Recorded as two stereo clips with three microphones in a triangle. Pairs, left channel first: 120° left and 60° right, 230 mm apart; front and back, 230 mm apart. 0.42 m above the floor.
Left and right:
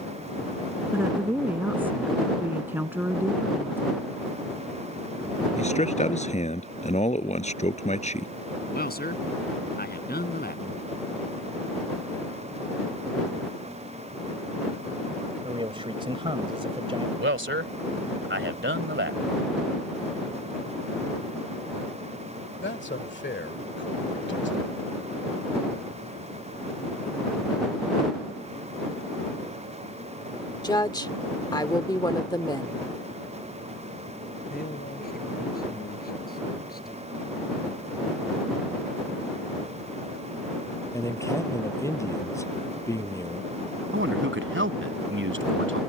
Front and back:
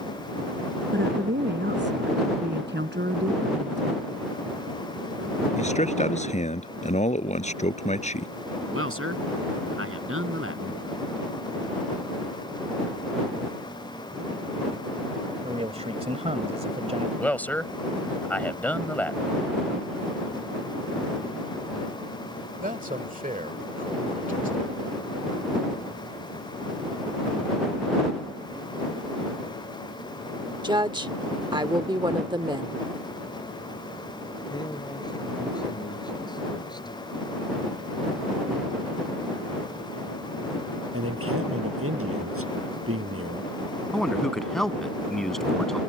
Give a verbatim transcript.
But at the very outset, we encounter a difficulty. He stretched out his hand and all at once stroked my cheek. Well, sir, I have done the Latin. Ariel shrieks and hums as if a giant. Well, sir, I have done the Latin. That's unfair. Judge, I will be one of the men. An encampment of Indians being near. I wonder who could help it, mused Fortal.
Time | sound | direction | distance
0.9 | a woman speaking | 140° right | ?
5.6 | a man speaking | 60° left | ?
8.7 | a man speaking | 165° left | ?
15.4 | a man speaking | 125° right | ?
17.2 | a man speaking | 80° right | ?
22.6 | a man speaking | 135° left | ?
30.6 | a woman speaking | 155° left | ?
34.5 | a man speaking | 70° left | ?
40.9 | a man speaking | 165° right | ?
43.9 | a man speaking | 90° right | ?